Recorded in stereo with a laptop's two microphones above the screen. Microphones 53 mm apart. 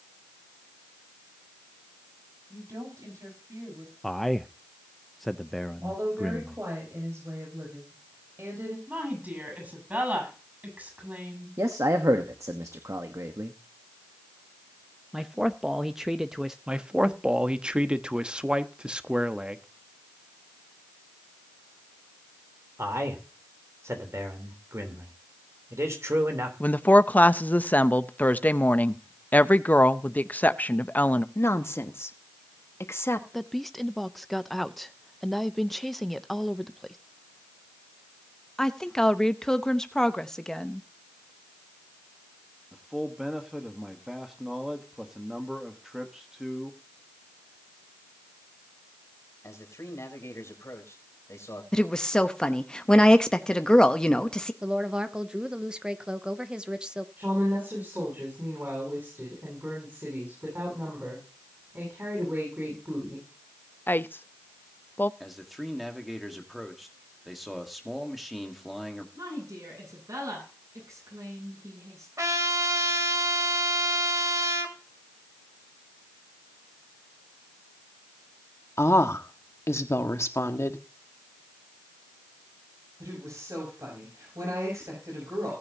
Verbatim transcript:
You don't interfere with. "I," said the Baron, although very grimly. Quiet in his way of living. And in "My dear Isabella!" exclaimed. "Yes, I have heard of it," said Mister Crawley gravely. My fourth ball he treated to his my fourth ball he treated to a swipe to square leg. "Aye," said the Baron grimly. "It is true enough." When the four classes assembled Thursday morning, every girl, with the exception of Eleanor. "Nonsense. Except that beast in the box got out, and I've been chasing it all over the place." "I think I'll read Pilgrim's Progress again." "The full benefit of my vast knowledge plus a number of trips to..." As the three navigators approached, they saw... But it was so funny. When I expected a girl, you know, to see... The Lord of Arkle drew the loose grey cloak over his rich silk... Shalmaneser's soldiers meanwhile wasted and burned cities without number, and carried away great booty. Eight. Well, as the three navigators approached, they saw a small machine flying... "My dear Isabella!" exclaimed the haste. "Ah," Isabel responded. But it was so funny. When I expected a girl...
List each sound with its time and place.
2.5 s a woman speaking: 80° right, 5 m
4.0 s a man speaking: 5° left (ahead or behind), 0.5 m
5.8 s a woman speaking: 50° right (ahead or behind), 6.5 m
8.9 s a woman speaking: 30° right (ahead or behind), 9 m
11.6 s a man speaking: 75° right (ahead or behind), 1.1 m
15.1 s a man speaking: 10° right (ahead or behind), 0.7 m
16.7 s a man speaking: 20° right (ahead or behind), 1.0 m
22.8 s a man speaking: 60° right (ahead or behind), 3 m
26.6 s a woman speaking: 30° left (ahead or behind), 0.5 m
31.4 s a woman speaking: 50° left (ahead or behind), 1.4 m
33.3 s a woman speaking: 5° left (ahead or behind), 0.6 m
38.6 s a woman speaking: 10° left (ahead or behind), 0.7 m
42.7 s a man speaking: 5° right (ahead or behind), 1.2 m
49.4 s a man speaking: 60° left (ahead or behind), 3.5 m
51.7 s a woman speaking: 15° left (ahead or behind), 0.8 m
54.6 s a woman speaking: 15° right (ahead or behind), 0.9 m
57.2 s a woman speaking: 35° right (ahead or behind), 9.5 m
63.9 s a woman speaking: 40° left (ahead or behind), 0.7 m
65.2 s a man speaking: centre (ahead or behind), 1.6 m
69.2 s a woman speaking: 80° right, 8 m
72.2 s a trumpet: 80° right, 2 m
78.8 s a woman speaking: 60° left (ahead or behind), 1.6 m
83.0 s a woman speaking: 80° right, 7 m